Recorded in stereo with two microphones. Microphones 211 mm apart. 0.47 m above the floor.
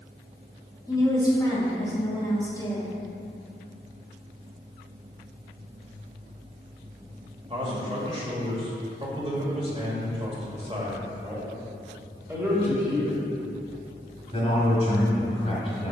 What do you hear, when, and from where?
0.9 s a woman speaking: 20° left (ahead or behind), 2 m
7.5 s a man speaking: 30° right (ahead or behind), 1.9 m
11.2 s a man speaking: 15° right (ahead or behind), 2.5 m
14.3 s a man speaking: 35° left (ahead or behind), 1.3 m